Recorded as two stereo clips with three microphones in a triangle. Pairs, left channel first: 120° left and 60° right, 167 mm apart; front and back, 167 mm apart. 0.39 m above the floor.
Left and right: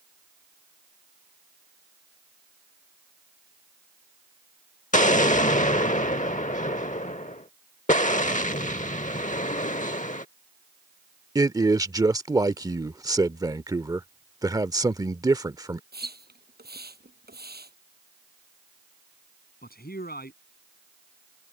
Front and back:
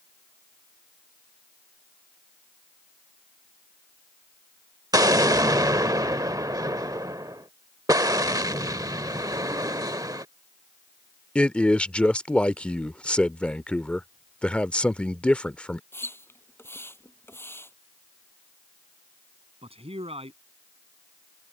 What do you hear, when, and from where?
4.9 s an explosion: 120° left
11.3 s a man speaking: 75° right
15.9 s a splash: 75° right
19.6 s a man speaking: 130° left